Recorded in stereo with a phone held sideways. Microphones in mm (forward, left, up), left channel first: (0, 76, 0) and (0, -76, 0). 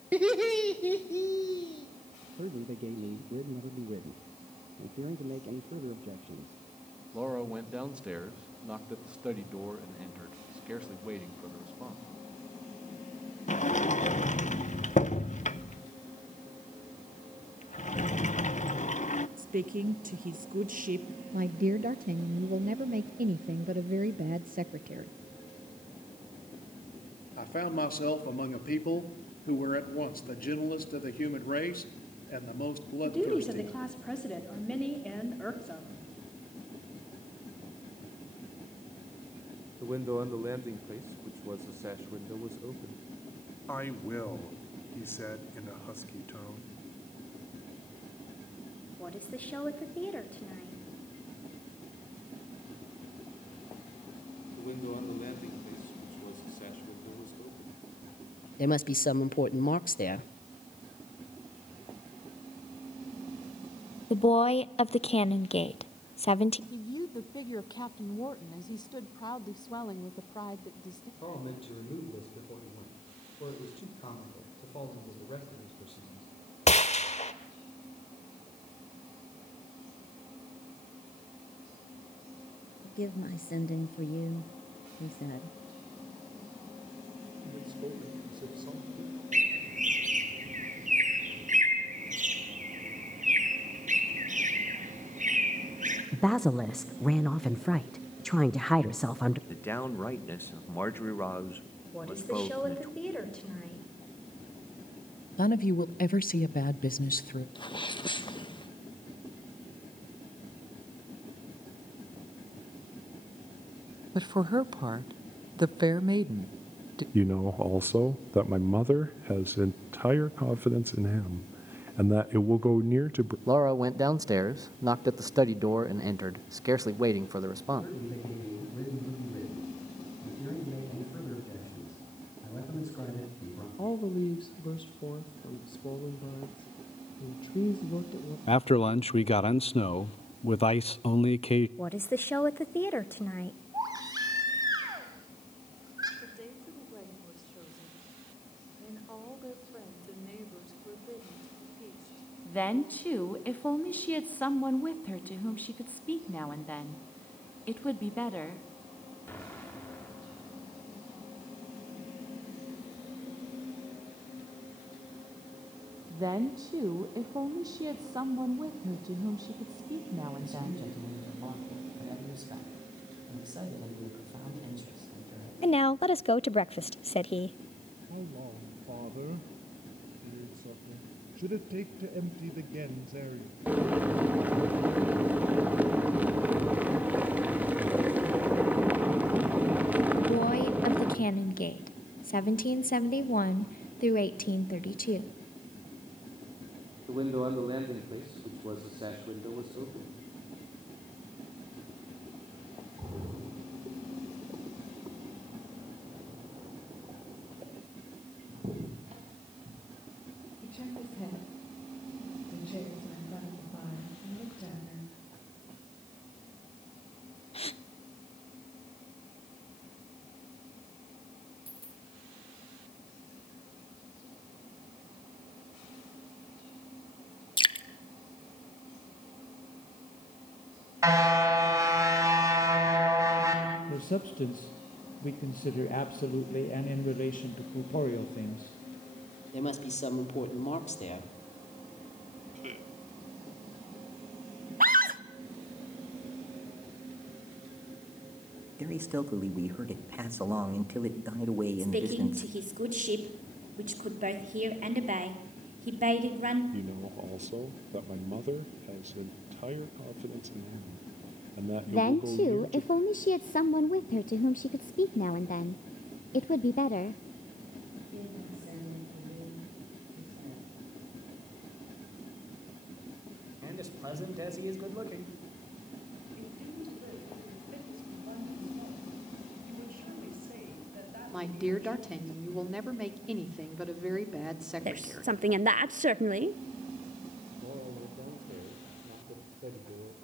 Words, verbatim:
Further, the gay news would never be written, and fearing to make any further objections, Laura went downstairs, knocked at the study door, and entered, scarcely waiting for the response. Speaking to his good ship. My dear D'Artagnan, you will never make anything but a very bad secretary. I found myself among a people who were at once the gentlest of the human race and the most bloodthirsty. The duties of the class president are many and irksome. The window on the landing place, which was the sash window, was open. I will, he said in a husky tone. What is the show at the theater tonight? The window on the landing place, which was the sash window, was open. There must be some important marks there. The Boy of the Cannon Gate, seventeen. He viewed the figure of Captain Wharton as he stood proudly swelling with the pride that distinct. Paul meant to remove this before he went, for it was too comical to fall into the rest of his proceedings. Forgive my sending for you, he said. He had spoken as if something. Basilisk ran off in fright, trying to hide herself under the downrightness of Marjorie Rouse. What is the show at the theater tonight? None of you will ever see a bad business through. But for her part, the fair maiden... You know also that my mother has entire confidence in him, and that it will go near to... Laura went downstairs, knocked at the study door, and entered, scarcely waiting for the response. All the leaves burst forth from swollen buds, and the trees looked at one. After lunch, we got on snow, with ice only occasionally. What is the show at the theater tonight? The day for the wedding was chosen, and all their friends and neighbors were bidden to the feast. Then, too, if only she had someone with her to whom she could speak now and then, it would be better. Then, too, if only she had someone with her to whom she could speak now and then. And now, let us go to breakfast, said he. How long, Father? Should it take to empty the Gens area? Boy of the Cannon Gate, seventeen seventy-one through eighteen thirty-two. The window on the landing place, which was the sash window, was open. He turned his head. The chairs were in front of the fire and looked at her. For substance, we consider absolutely and in relation to corporeal things. There must be some important marks there. Very stealthily we heard it pass along until it died away in the distance. Speaking to his good ship, which could both hear and obey, he bade it run. You know also that my mother has entire confidence in him. And that then, too, if only she had someone with her to whom she could speak now and then, it would be better. And as pleasant as he is good looking. My dear D'Artagnan, you will never make anything but a very bad secretary. There's something in that, certainly.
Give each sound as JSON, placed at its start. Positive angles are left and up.
{"t": 0.1, "sound": "laughter", "side_deg": -10, "distance_m": 1.8}
{"t": 2.4, "sound": "a man speaking", "side_deg": -50, "distance_m": 1.3}
{"t": 7.1, "sound": "a man speaking", "side_deg": -5, "distance_m": 2.5}
{"t": 13.5, "sound": "a sliding door", "side_deg": 55, "distance_m": 0.8}
{"t": 19.4, "sound": "a woman speaking", "side_deg": -70, "distance_m": 1.3}
{"t": 21.3, "sound": "a woman speaking", "side_deg": -75, "distance_m": 1.0}
{"t": 27.4, "sound": "a man speaking", "side_deg": 85, "distance_m": 2.5}
{"t": 33.0, "sound": "a woman speaking", "side_deg": 5, "distance_m": 4.0}
{"t": 39.8, "sound": "a man speaking", "side_deg": -20, "distance_m": 1.4}
{"t": 43.7, "sound": "a man speaking", "side_deg": 15, "distance_m": 3.0}
{"t": 49.0, "sound": "a woman speaking", "side_deg": 10, "distance_m": 4.5}
{"t": 54.6, "sound": "a man speaking", "side_deg": 65, "distance_m": 4.5}
{"t": 58.6, "sound": "a woman speaking", "side_deg": 80, "distance_m": 0.9}
{"t": 64.1, "sound": "a woman speaking", "side_deg": 45, "distance_m": 0.7}
{"t": 66.7, "sound": "a woman speaking", "side_deg": 30, "distance_m": 1.5}
{"t": 71.2, "sound": "a man speaking", "side_deg": 40, "distance_m": 5.5}
{"t": 76.7, "sound": "a gunshot", "side_deg": 50, "distance_m": 1.6}
{"t": 82.8, "sound": "a woman speaking", "side_deg": 80, "distance_m": 1.0}
{"t": 87.5, "sound": "a man speaking", "side_deg": -35, "distance_m": 7.0}
{"t": 89.3, "sound": "a bird", "side_deg": -60, "distance_m": 3.5}
{"t": 96.1, "sound": "a woman speaking", "side_deg": 5, "distance_m": 0.9}
{"t": 99.5, "sound": "a man speaking", "side_deg": 15, "distance_m": 2.0}
{"t": 101.9, "sound": "a woman speaking", "side_deg": 5, "distance_m": 5.0}
{"t": 105.4, "sound": "a woman speaking", "side_deg": 80, "distance_m": 1.1}
{"t": 107.5, "sound": "a sneeze", "side_deg": 35, "distance_m": 1.0}
{"t": 114.2, "sound": "a woman speaking", "side_deg": -30, "distance_m": 0.9}
{"t": 117.1, "sound": "a man speaking", "side_deg": -15, "distance_m": 0.7}
{"t": 123.5, "sound": "a man speaking", "side_deg": -25, "distance_m": 1.0}
{"t": 127.8, "sound": "a man speaking", "side_deg": 20, "distance_m": 9.0}
{"t": 133.8, "sound": "a woman speaking", "side_deg": 35, "distance_m": 1.8}
{"t": 138.5, "sound": "a man speaking", "side_deg": 45, "distance_m": 0.6}
{"t": 141.8, "sound": "a woman speaking", "side_deg": 15, "distance_m": 1.1}
{"t": 143.7, "sound": "a baby crying", "side_deg": -25, "distance_m": 5.5}
{"t": 146.2, "sound": "a woman speaking", "side_deg": 5, "distance_m": 4.5}
{"t": 152.4, "sound": "a woman speaking", "side_deg": 10, "distance_m": 2.5}
{"t": 159.3, "sound": "an explosion", "side_deg": 15, "distance_m": 4.5}
{"t": 166.1, "sound": "a woman speaking", "side_deg": -25, "distance_m": 1.6}
{"t": 170.4, "sound": "a man speaking", "side_deg": -30, "distance_m": 9.0}
{"t": 175.6, "sound": "a woman speaking", "side_deg": 45, "distance_m": 0.5}
{"t": 178.1, "sound": "a man speaking", "side_deg": -75, "distance_m": 1.3}
{"t": 183.7, "sound": "boiling", "side_deg": -10, "distance_m": 2.5}
{"t": 190.2, "sound": "a woman speaking", "side_deg": 80, "distance_m": 1.9}
{"t": 197.1, "sound": "a man speaking", "side_deg": -35, "distance_m": 4.0}
{"t": 203.0, "sound": "a splash", "side_deg": -30, "distance_m": 4.5}
{"t": 208.5, "sound": "a crack", "side_deg": -50, "distance_m": 9.5}
{"t": 210.6, "sound": "a woman speaking", "side_deg": 10, "distance_m": 6.5}
{"t": 217.5, "sound": "a gasp", "side_deg": 45, "distance_m": 1.0}
{"t": 221.7, "sound": "a dropped coin", "side_deg": -40, "distance_m": 4.5}
{"t": 227.6, "sound": "dripping", "side_deg": 35, "distance_m": 0.9}
{"t": 231.0, "sound": "a car horn", "side_deg": -20, "distance_m": 5.5}
{"t": 233.9, "sound": "a man speaking", "side_deg": 70, "distance_m": 1.8}
{"t": 239.5, "sound": "a woman speaking", "side_deg": 50, "distance_m": 4.5}
{"t": 242.6, "sound": "a man speaking", "side_deg": -55, "distance_m": 3.0}
{"t": 244.8, "sound": "a scream", "side_deg": -75, "distance_m": 1.3}
{"t": 248.8, "sound": "a man speaking", "side_deg": -15, "distance_m": 2.5}
{"t": 251.8, "sound": "a woman speaking", "side_deg": -65, "distance_m": 4.0}
{"t": 256.7, "sound": "a man speaking", "side_deg": -50, "distance_m": 1.5}
{"t": 261.9, "sound": "a woman speaking", "side_deg": 65, "distance_m": 0.6}
{"t": 268.0, "sound": "a woman speaking", "side_deg": -80, "distance_m": 8.0}
{"t": 273.6, "sound": "a man speaking", "side_deg": -25, "distance_m": 6.0}
{"t": 276.4, "sound": "a woman speaking", "side_deg": -85, "distance_m": 8.5}
{"t": 281.3, "sound": "a woman speaking", "side_deg": -5, "distance_m": 3.5}
{"t": 284.9, "sound": "a woman speaking", "side_deg": -60, "distance_m": 1.0}
{"t": 287.6, "sound": "a man speaking", "side_deg": -85, "distance_m": 4.0}